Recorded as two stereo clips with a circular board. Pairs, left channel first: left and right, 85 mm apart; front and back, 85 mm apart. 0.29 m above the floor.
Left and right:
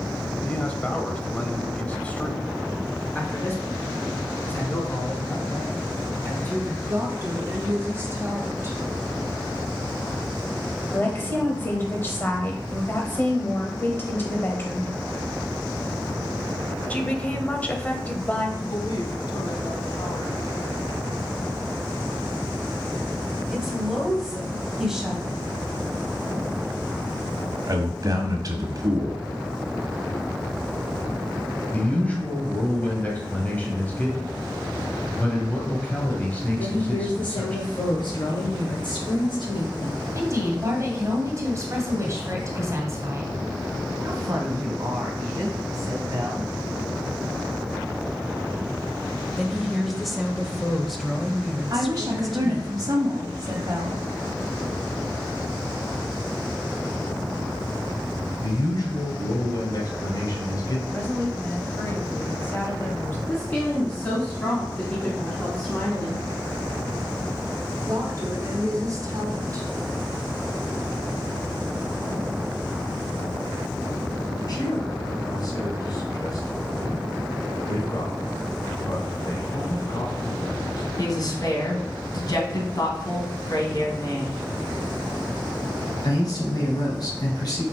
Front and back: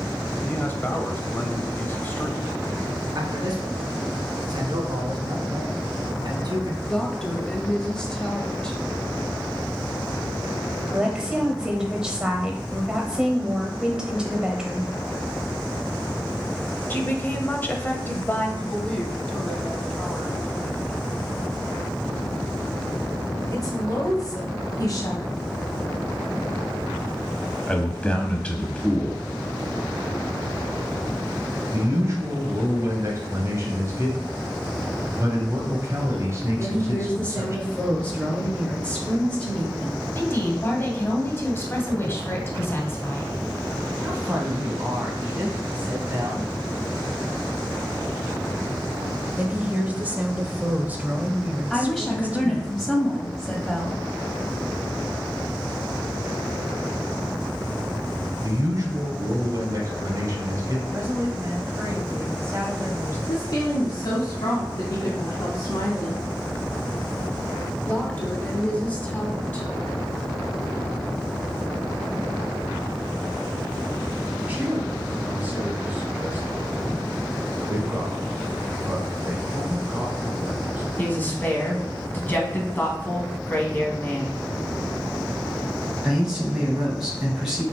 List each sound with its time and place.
0.4 s a man speaking: 35° left, 1.0 m
3.1 s a man speaking: 155° left, 2.5 m
6.8 s a woman speaking: 75° right, 1.4 m
10.9 s a woman speaking: 110° left, 0.9 m
16.9 s a woman speaking: 40° left, 1.0 m
18.6 s a woman speaking: 75° left, 1.6 m
23.5 s a woman speaking: 10° right, 1.8 m
27.7 s a man speaking: 75° right, 1.4 m
31.7 s a man speaking: 150° left, 1.8 m
36.6 s a woman speaking: 75° left, 3.5 m
40.1 s a woman speaking: 50° right, 1.8 m
44.0 s a woman speaking: 120° right, 1.8 m
49.4 s a woman speaking: straight behind, 0.9 m
51.7 s a woman speaking: 80° right, 1.3 m
58.4 s a man speaking: 130° left, 2.5 m
60.9 s a woman speaking: 135° left, 1.7 m
63.3 s a woman speaking: 30° left, 1.7 m
67.8 s a woman speaking: 65° right, 2.0 m
74.4 s a man speaking: 110° left, 2.5 m
81.0 s a woman speaking: 65° left, 2 m
86.0 s a man speaking: 100° left, 2.5 m